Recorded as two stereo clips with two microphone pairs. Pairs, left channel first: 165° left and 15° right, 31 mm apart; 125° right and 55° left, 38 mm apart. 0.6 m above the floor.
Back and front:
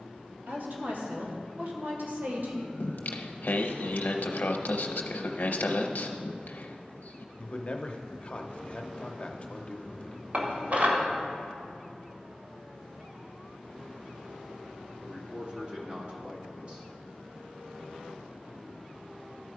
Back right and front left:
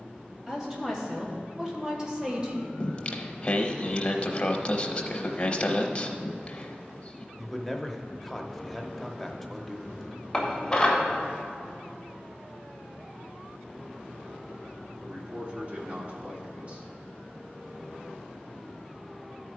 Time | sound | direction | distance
0.5 | a woman speaking | 20° right | 2.5 m
2.8 | singing | 175° left | 0.7 m
7.3 | a man speaking | 150° left | 0.7 m
10.3 | dishes clattering | 50° right | 1.4 m
15.0 | a man speaking | 25° left | 1.5 m